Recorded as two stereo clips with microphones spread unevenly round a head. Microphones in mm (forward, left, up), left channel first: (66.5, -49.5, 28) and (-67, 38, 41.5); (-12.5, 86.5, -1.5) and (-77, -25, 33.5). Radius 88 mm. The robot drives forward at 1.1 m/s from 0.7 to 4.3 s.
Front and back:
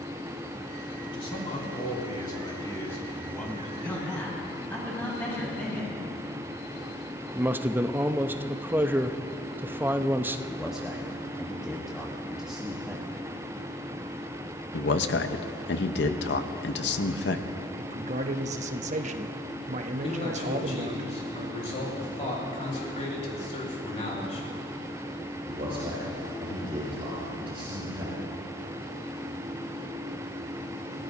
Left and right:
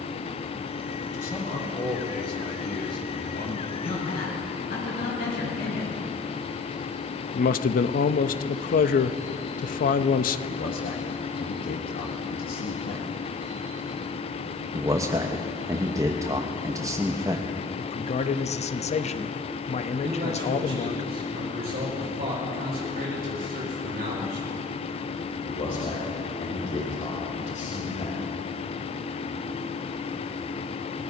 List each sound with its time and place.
1.1 s a man speaking: 25° left, 4.5 m; by 3.7 s 55° left, 2.5 m
3.8 s a man speaking: 45° left, 6.5 m
7.3 s a man speaking: 70° left, 0.6 m
10.5 s a man speaking: 60° left, 1.3 m
14.7 s a man speaking: 55° right, 1.0 m
17.8 s a man speaking: 95° left, 0.8 m
20.0 s a man speaking: 85° right, 5.5 m
25.4 s a man speaking: 90° left, 5.5 m